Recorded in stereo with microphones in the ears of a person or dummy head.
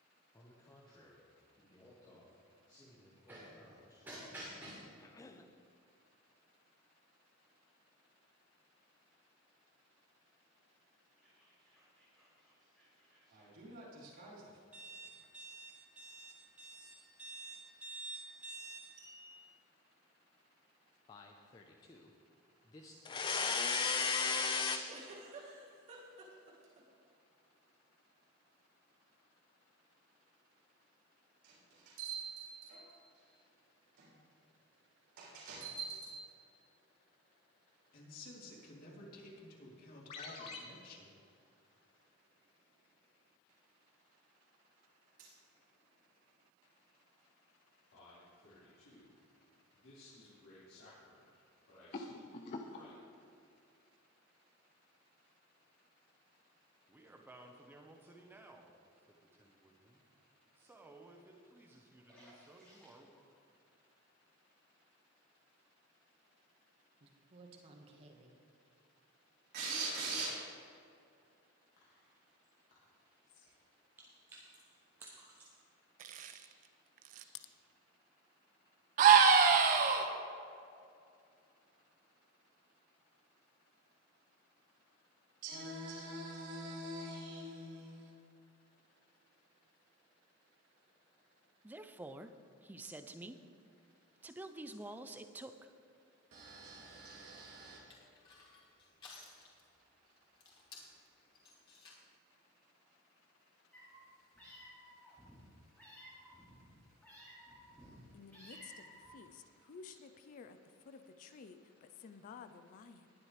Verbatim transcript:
On the contrary, he walked off, singing with full I do not disguise the fact. five thirty-two. This... And since it can never take into account all the connection, five thirty-two. This is a great sacrament, but I see right. We are bound for the Emerald City now, said the Tin Woodman. So, if it pleases you to do so, you are. Poor Tom Cayley. Therefore, he said to me, to build these walls it took In the midst of the feast, who should appear at the foot of the tree but Simba the lion?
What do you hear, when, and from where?
0.3 s a man speaking: 20° left (ahead or behind), 1.0 m; by 4.3 s 25° left (ahead or behind), 4 m
3.3 s hammering: 10° right (ahead or behind), 2 m
5.0 s a cough: 20° left (ahead or behind), 0.8 m
11.1 s whispering: centre (ahead or behind), 5 m
13.3 s a man speaking: 70° right (ahead or behind), 3.5 m
14.7 s an alarm clock: 10° right (ahead or behind), 1.9 m
19.0 s a clink: 60° right (ahead or behind), 3 m
21.1 s a man speaking: 20° left (ahead or behind), 0.7 m
23.1 s a blender: 25° left (ahead or behind), 0.6 m
24.9 s a giggle: 35° right (ahead or behind), 1.6 m
31.4 s a bell: 70° right (ahead or behind), 4 m
37.9 s a man speaking: 55° left (ahead or behind), 3 m
40.1 s a ringtone: 25° left (ahead or behind), 0.7 m
45.2 s a dropped coin: 70° right (ahead or behind), 4.5 m
47.9 s a man speaking: 80° left, 4.5 m
51.9 s a rattle: 30° left (ahead or behind), 0.7 m
56.9 s a man speaking: 10° right (ahead or behind), 1.0 m
62.1 s a splash: 5° left (ahead or behind), 3.5 m
67.0 s a woman speaking: 35° right (ahead or behind), 1.4 m
69.5 s a drill: 60° right (ahead or behind), 4 m
71.8 s whispering: 60° left (ahead or behind), 2 m
74.0 s chewing: 15° right (ahead or behind), 1.2 m
76.0 s crushing: 45° right (ahead or behind), 0.5 m
77.3 s a crack: 65° left (ahead or behind), 0.6 m
79.0 s a scream: 55° right (ahead or behind), 1.4 m
85.4 s singing: 70° right (ahead or behind), 4.5 m
91.6 s a woman speaking: 10° right (ahead or behind), 0.6 m
96.3 s a camera shutter: 45° right (ahead or behind), 1.6 m
97.9 s crushing: 30° left (ahead or behind), 2.5 m
103.7 s a cat meowing: 10° left (ahead or behind), 1.5 m
108.1 s a woman speaking: 50° left (ahead or behind), 0.6 m